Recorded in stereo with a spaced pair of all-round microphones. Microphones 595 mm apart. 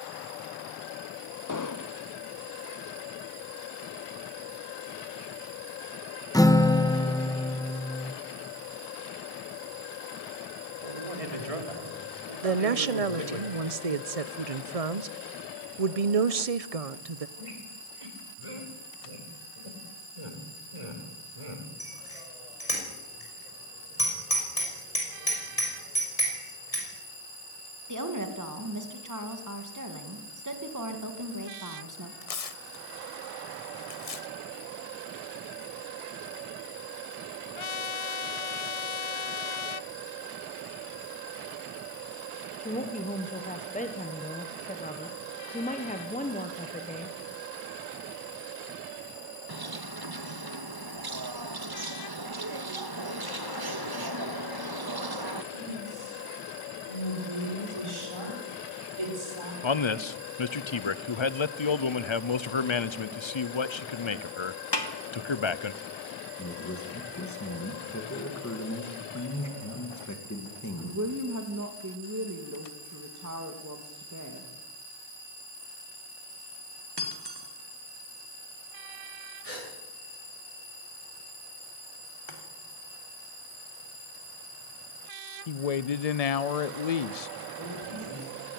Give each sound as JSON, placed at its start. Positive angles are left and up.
{"t": 1.5, "sound": "an explosion", "side_deg": 35, "distance_m": 0.5}
{"t": 6.3, "sound": "a guitar", "side_deg": 5, "distance_m": 1.0}
{"t": 10.8, "sound": "a man speaking", "side_deg": -70, "distance_m": 3.0}
{"t": 12.4, "sound": "a woman speaking", "side_deg": -75, "distance_m": 0.9}
{"t": 17.4, "sound": "a squeak", "side_deg": -60, "distance_m": 3.5}
{"t": 21.8, "sound": "a bicycle bell", "side_deg": 75, "distance_m": 5.5}
{"t": 27.9, "sound": "a woman speaking", "side_deg": -30, "distance_m": 2.0}
{"t": 32.2, "sound": "tearing paper", "side_deg": 70, "distance_m": 0.9}
{"t": 37.5, "sound": "a trumpet", "side_deg": 55, "distance_m": 0.7}
{"t": 42.6, "sound": "a woman speaking", "side_deg": 15, "distance_m": 1.1}
{"t": 49.5, "sound": "a bird", "side_deg": -40, "distance_m": 1.0}
{"t": 55.5, "sound": "a woman speaking", "side_deg": -55, "distance_m": 4.5}
{"t": 59.6, "sound": "a man speaking", "side_deg": 50, "distance_m": 0.7}
{"t": 64.7, "sound": "a snare drum", "side_deg": 45, "distance_m": 2.0}
{"t": 66.4, "sound": "a man speaking", "side_deg": 30, "distance_m": 2.0}
{"t": 70.8, "sound": "a woman speaking", "side_deg": -30, "distance_m": 2.0}
{"t": 77.0, "sound": "breaking glass", "side_deg": -40, "distance_m": 2.0}
{"t": 79.4, "sound": "a gasp", "side_deg": 65, "distance_m": 8.5}
{"t": 82.3, "sound": "chopping", "side_deg": 50, "distance_m": 3.0}
{"t": 85.5, "sound": "a woman speaking", "side_deg": 80, "distance_m": 0.7}
{"t": 87.6, "sound": "a man speaking", "side_deg": 75, "distance_m": 6.0}